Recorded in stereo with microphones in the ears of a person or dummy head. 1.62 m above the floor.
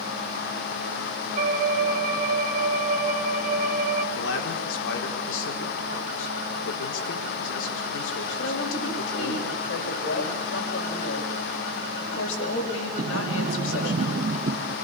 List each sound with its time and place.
1.4 s a violin: 40° right (ahead or behind), 4.5 m
4.2 s a man speaking: 80° left, 5 m
8.4 s a woman speaking: 75° left (ahead or behind), 9 m
13.0 s a sliding door: 35° right (ahead or behind), 0.6 m